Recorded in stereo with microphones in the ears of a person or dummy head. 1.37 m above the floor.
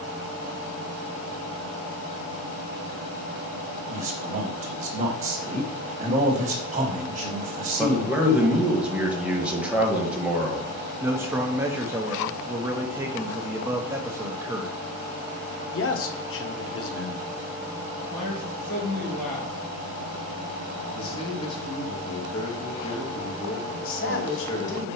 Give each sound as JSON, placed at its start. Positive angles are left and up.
{"t": 3.9, "sound": "a man speaking", "side_deg": -40, "distance_m": 1.3}
{"t": 7.8, "sound": "a man speaking", "side_deg": -5, "distance_m": 1.4}
{"t": 11.0, "sound": "a man speaking", "side_deg": -15, "distance_m": 0.8}
{"t": 15.7, "sound": "a man speaking", "side_deg": 65, "distance_m": 1.1}
{"t": 18.1, "sound": "a man speaking", "side_deg": 10, "distance_m": 3.5}
{"t": 20.9, "sound": "a man speaking", "side_deg": 30, "distance_m": 2.0}
{"t": 23.8, "sound": "a man speaking", "side_deg": 75, "distance_m": 2.5}